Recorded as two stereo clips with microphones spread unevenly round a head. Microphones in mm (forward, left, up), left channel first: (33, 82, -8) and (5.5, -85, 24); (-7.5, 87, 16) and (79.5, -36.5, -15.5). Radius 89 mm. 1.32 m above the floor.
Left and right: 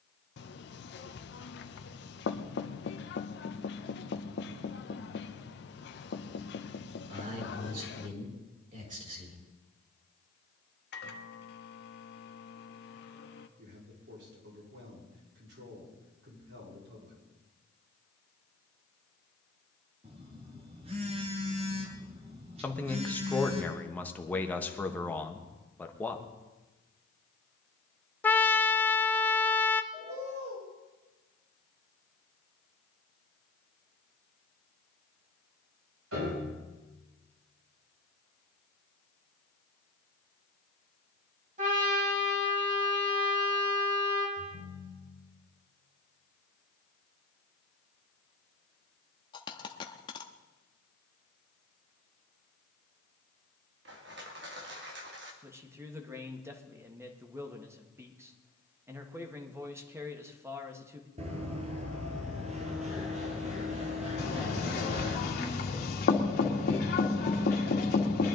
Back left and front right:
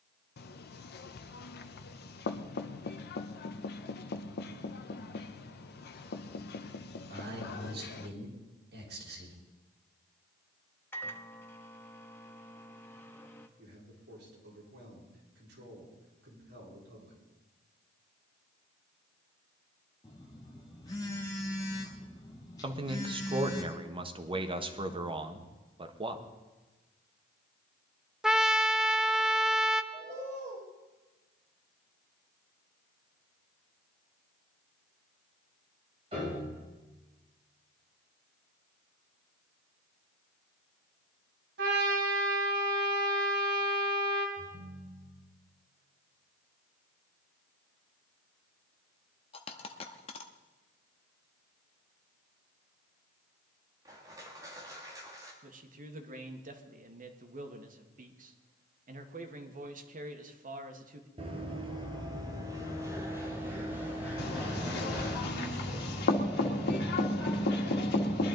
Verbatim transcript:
I was in ecstasy. You have the force to overwhelm, control, compel the public. Something extraordinary must await us further on, but what? But she threw the grain deftly amid the wilderness of beaks, and her quavering voice carried as far as to...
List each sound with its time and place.
0.4 s knocking: 115° left, 0.9 m
7.1 s a man speaking: 55° right, 4 m
10.9 s a microwave: 50° left, 1.3 m
13.6 s a man speaking: 75° right, 4.5 m
20.0 s a phone buzzing: 160° right, 1.7 m
22.6 s a man speaking: straight ahead, 1.4 m
28.2 s a trumpet: 15° left, 0.6 m
29.9 s a bird: 115° right, 8 m
36.1 s a piano: 120° right, 7 m
41.6 s a trumpet: 60° right, 3 m
44.4 s a ringtone: 65° right, 5.5 m
49.3 s a dropped coin: 150° left, 0.9 m
53.9 s crushing: 130° right, 1.9 m
55.4 s a man speaking: 25° right, 1.7 m
61.2 s running footsteps: 115° right, 1.7 m; by 65.2 s 145° right, 3.5 m
64.2 s knocking: 125° left, 2.0 m